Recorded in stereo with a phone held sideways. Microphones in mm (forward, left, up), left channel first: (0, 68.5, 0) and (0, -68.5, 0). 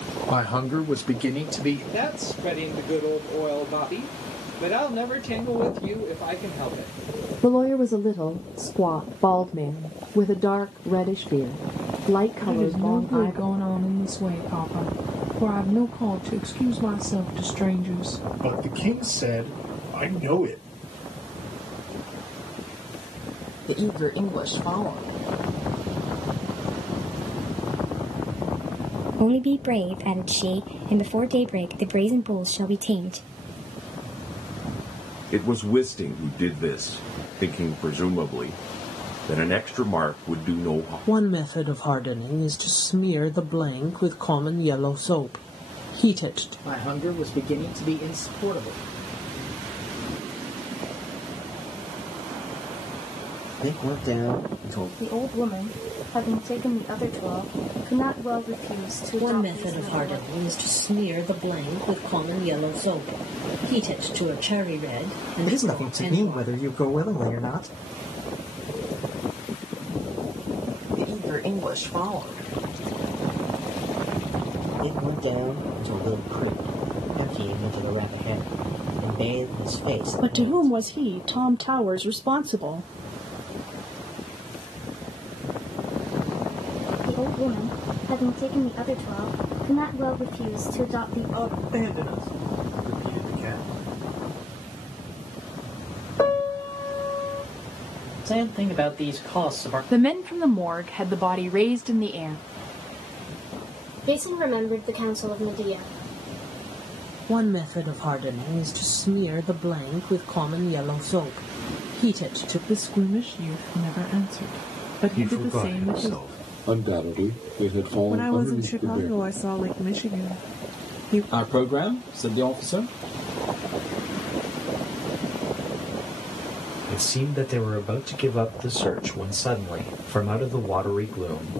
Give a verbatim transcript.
My hunger was beginning to be... That's spreading the good old oil, Bobby. But I'll never tangle with you if I can help it. The lawyer was a little, squat, bald man with a dark, reddish beard, light-colored long eyebrows. There's no good going on in this way, Papa, for I have no call to excuse myself to strangers. But the king said, I know it. The eager English followed. Only be brave, added she, and before daybreak the brazen bulls shall be tamed. It was Wisting who did this, thinking presumably that an extra mark would do no harm. One method of hardening is to smear the blank with common yellow soap. Heat it. My hunger was beginning to be insupportable. Nick went down and told the old woman, having taken the other twelve, could not well refuse to... One method of hardening is to smear the blank with common yellow soap. Heat it to a cherry red. And it is nothing to me whether you go willingly or not. The eager English followed. Nick went down to a little creek, emptying into the Rappahannock, and bathed his face. But to whom was he, Tom Towers, responsible? Woman, having taken the other twelve, could not well refuse to adopt the... Abandon us, repeated the cat. Sad thing about these costs of our... The men from the morgue had the body raised in the air. Jason remembered the counsel of Medea. One method of hardening is to smear the blank with common yellow soap. Heat it to... The squeamish youth never answered, but he, he did the same with himself. Undoubtedly, it had fallen. When I was in Chicago, I saw Lake Michigan. You... Our program, said the officer. It seemed that they were about to give up the search when suddenly, from out of the watery gloom,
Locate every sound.
0.3 s a man speaking: 50° left (ahead or behind), 1.0 m; by 1.8 s 15° right (ahead or behind), 1.5 m
1.9 s a woman speaking: 70° left (ahead or behind), 1.7 m
7.4 s a woman speaking: 25° left (ahead or behind), 0.5 m
12.4 s a woman speaking: centre (ahead or behind), 0.8 m
18.4 s a man speaking: 75° right (ahead or behind), 1.5 m
23.7 s a woman speaking: 35° left (ahead or behind), 0.7 m
29.2 s a woman speaking: 60° right (ahead or behind), 0.5 m
35.3 s a man speaking: 15° left (ahead or behind), 0.6 m
41.1 s a woman speaking: 30° left (ahead or behind), 0.6 m
46.6 s a man speaking: 40° left (ahead or behind), 1.2 m
53.6 s a man speaking: 20° left (ahead or behind), 1.2 m
55.0 s a woman speaking: 20° left (ahead or behind), 1.5 m
59.2 s a woman speaking: 75° right (ahead or behind), 1.4 m
65.5 s a man speaking: 25° left (ahead or behind), 1.1 m
71.0 s a woman speaking: 20° right (ahead or behind), 1.6 m
74.8 s a man speaking: 45° right (ahead or behind), 1.1 m
80.2 s a woman speaking: 40° right (ahead or behind), 0.8 m
87.1 s a woman speaking: 20° left (ahead or behind), 1.3 m
91.3 s a man speaking: 20° right (ahead or behind), 1.3 m
96.2 s a piano: 20° left (ahead or behind), 0.6 m
98.3 s a man speaking: centre (ahead or behind), 1.6 m
99.9 s a woman speaking: 10° right (ahead or behind), 0.6 m
104.1 s a woman speaking: 25° right (ahead or behind), 1.2 m
107.3 s a woman speaking: 30° right (ahead or behind), 0.9 m
112.7 s a woman speaking: 10° right (ahead or behind), 0.8 m
115.2 s a man speaking: 5° left (ahead or behind), 1.8 m
116.7 s a man speaking: 40° right (ahead or behind), 1.3 m
118.1 s a woman speaking: 15° left (ahead or behind), 0.5 m
121.3 s a man speaking: 30° left (ahead or behind), 1.1 m
126.9 s a man speaking: 5° left (ahead or behind), 1.7 m